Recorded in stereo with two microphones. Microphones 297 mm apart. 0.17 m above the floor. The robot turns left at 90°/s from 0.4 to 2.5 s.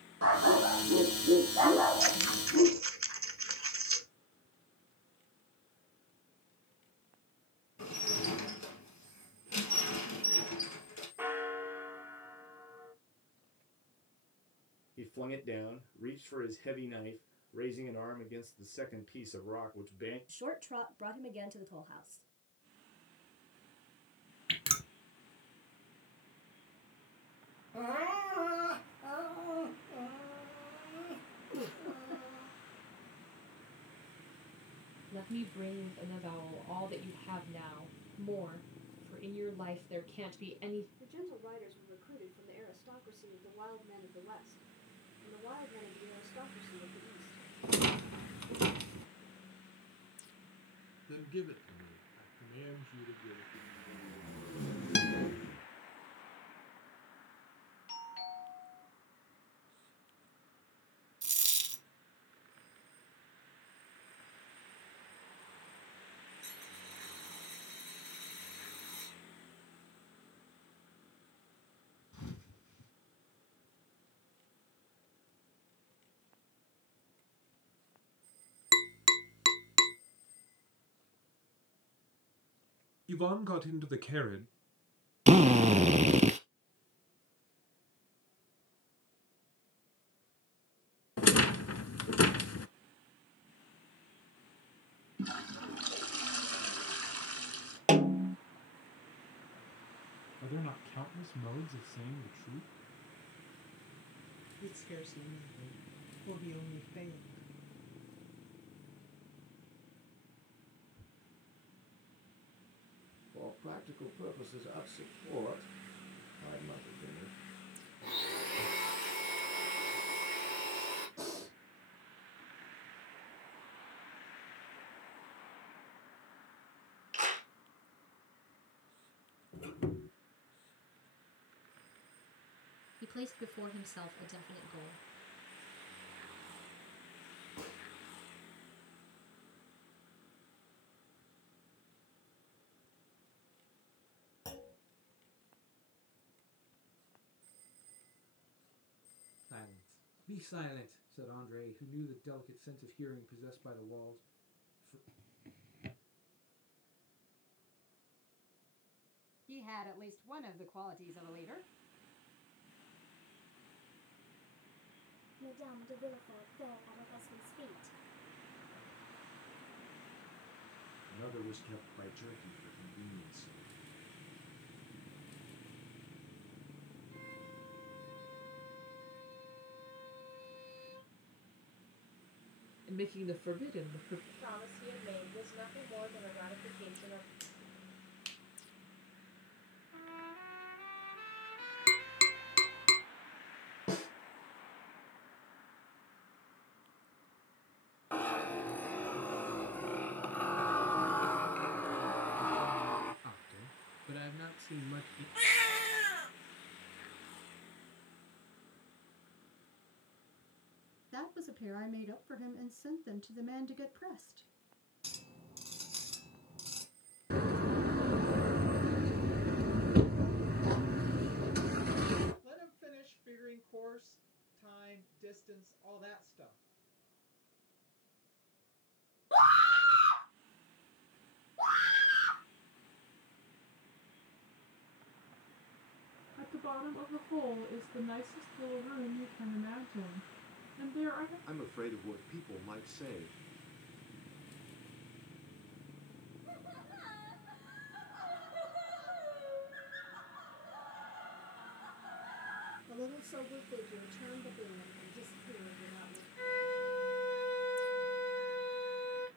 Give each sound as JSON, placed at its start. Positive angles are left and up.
{"t": 0.2, "sound": "a dog barking", "azimuth_deg": -55, "distance_m": 1.7}
{"t": 2.0, "sound": "scissors", "side_deg": -45, "distance_m": 0.6}
{"t": 7.8, "sound": "dishes clattering", "side_deg": 65, "distance_m": 2.5}
{"t": 11.2, "sound": "a bell", "side_deg": -10, "distance_m": 0.5}
{"t": 15.0, "sound": "a man speaking", "side_deg": 40, "distance_m": 4.0}
{"t": 20.3, "sound": "a woman speaking", "side_deg": -25, "distance_m": 1.5}
{"t": 24.5, "sound": "dripping", "side_deg": -20, "distance_m": 1.1}
{"t": 27.7, "sound": "crying", "side_deg": 5, "distance_m": 2.5}
{"t": 31.5, "sound": "a giggle", "side_deg": -55, "distance_m": 3.0}
{"t": 35.1, "sound": "a woman speaking", "side_deg": -20, "distance_m": 3.0}
{"t": 41.0, "sound": "a woman speaking", "side_deg": -35, "distance_m": 4.5}
{"t": 47.6, "sound": "a rattle", "side_deg": -70, "distance_m": 0.7}
{"t": 51.1, "sound": "a man speaking", "side_deg": 55, "distance_m": 3.5}
{"t": 53.5, "sound": "tape being pulled", "side_deg": 40, "distance_m": 3.5}
{"t": 55.0, "sound": "a guitar", "side_deg": 35, "distance_m": 0.6}
{"t": 57.9, "sound": "a doorbell", "side_deg": 50, "distance_m": 3.0}
{"t": 61.2, "sound": "a dropped coin", "side_deg": -85, "distance_m": 0.5}
{"t": 66.4, "sound": "a dropped coin", "side_deg": -35, "distance_m": 4.0}
{"t": 72.1, "sound": "a thud", "side_deg": 80, "distance_m": 1.7}
{"t": 78.7, "sound": "tapping", "side_deg": -55, "distance_m": 0.7}
{"t": 83.1, "sound": "a man speaking", "side_deg": -50, "distance_m": 1.5}
{"t": 85.3, "sound": "a drill", "side_deg": -25, "distance_m": 0.6}
{"t": 91.2, "sound": "a rattle", "side_deg": 55, "distance_m": 0.5}
{"t": 95.2, "sound": "a toilet flushing", "side_deg": -50, "distance_m": 0.9}
{"t": 97.9, "sound": "a snare drum", "side_deg": -25, "distance_m": 0.6}
{"t": 100.4, "sound": "a man speaking", "side_deg": 25, "distance_m": 1.4}
{"t": 104.6, "sound": "a woman speaking", "side_deg": 35, "distance_m": 1.4}
{"t": 111.0, "sound": "tearing paper", "side_deg": 20, "distance_m": 5.5}
{"t": 113.3, "sound": "a man speaking", "side_deg": -25, "distance_m": 1.6}
{"t": 118.0, "sound": "a blender", "side_deg": 25, "distance_m": 5.0}
{"t": 121.2, "sound": "breathing", "side_deg": -10, "distance_m": 4.0}
{"t": 127.1, "sound": "a clap", "side_deg": -25, "distance_m": 1.1}
{"t": 129.5, "sound": "a squeak", "side_deg": 50, "distance_m": 0.8}
{"t": 133.0, "sound": "a woman speaking", "side_deg": -50, "distance_m": 2.0}
{"t": 137.6, "sound": "a gunshot", "side_deg": -60, "distance_m": 3.0}
{"t": 144.4, "sound": "a clunk", "side_deg": 10, "distance_m": 2.0}
{"t": 149.5, "sound": "a man speaking", "side_deg": 60, "distance_m": 3.0}
{"t": 155.1, "sound": "a drawer", "side_deg": -30, "distance_m": 0.7}
{"t": 159.5, "sound": "a woman speaking", "side_deg": -5, "distance_m": 1.7}
{"t": 165.4, "sound": "a woman speaking", "side_deg": -40, "distance_m": 4.5}
{"t": 171.1, "sound": "a man speaking", "side_deg": 45, "distance_m": 2.5}
{"t": 177.1, "sound": "a violin", "side_deg": 25, "distance_m": 5.0}
{"t": 182.9, "sound": "a woman speaking", "side_deg": -30, "distance_m": 2.0}
{"t": 184.3, "sound": "a woman speaking", "side_deg": -30, "distance_m": 4.5}
{"t": 187.4, "sound": "a finger snap", "side_deg": -50, "distance_m": 1.8}
{"t": 189.9, "sound": "a trumpet", "side_deg": -60, "distance_m": 3.0}
{"t": 191.9, "sound": "tapping", "side_deg": 40, "distance_m": 1.2}
{"t": 193.9, "sound": "a snare drum", "side_deg": 25, "distance_m": 5.5}
{"t": 198.1, "sound": "a zipper", "side_deg": 5, "distance_m": 0.8}
{"t": 203.2, "sound": "a man speaking", "side_deg": -40, "distance_m": 1.5}
{"t": 205.3, "sound": "a baby crying", "side_deg": 20, "distance_m": 4.0}
{"t": 211.1, "sound": "a woman speaking", "side_deg": -45, "distance_m": 1.8}
{"t": 215.0, "sound": "a clink", "side_deg": -20, "distance_m": 1.2}
{"t": 217.3, "sound": "a door slam", "side_deg": -35, "distance_m": 1.3}
{"t": 222.4, "sound": "a woman speaking", "side_deg": -50, "distance_m": 3.0}
{"t": 229.3, "sound": "a scream", "side_deg": 40, "distance_m": 1.5}
{"t": 231.6, "sound": "a scream", "side_deg": 25, "distance_m": 5.0}
{"t": 236.4, "sound": "a woman speaking", "side_deg": -45, "distance_m": 1.7}
{"t": 241.5, "sound": "a man speaking", "side_deg": 0, "distance_m": 2.0}
{"t": 246.4, "sound": "laughter", "side_deg": -40, "distance_m": 4.0}
{"t": 252.9, "sound": "a woman speaking", "side_deg": -15, "distance_m": 2.0}
{"t": 256.4, "sound": "a violin", "side_deg": 35, "distance_m": 4.0}